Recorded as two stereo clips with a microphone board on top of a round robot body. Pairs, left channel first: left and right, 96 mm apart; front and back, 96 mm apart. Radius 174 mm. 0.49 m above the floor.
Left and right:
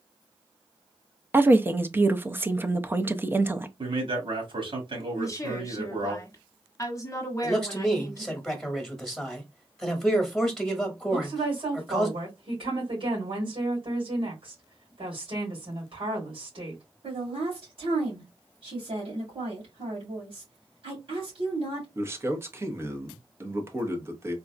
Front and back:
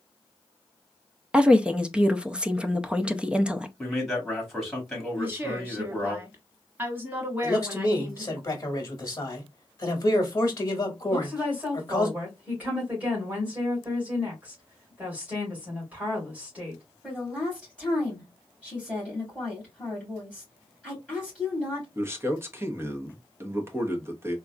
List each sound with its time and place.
1.3 s a woman speaking: 115° right, 0.6 m
3.8 s a man speaking: 90° right, 1.9 m
5.2 s a woman speaking: 125° left, 1.5 m
7.4 s a man speaking: 15° left, 1.3 m
11.1 s a woman speaking: 105° right, 2.5 m
17.0 s a woman speaking: 100° right, 2.5 m
21.9 s a man speaking: 135° right, 1.1 m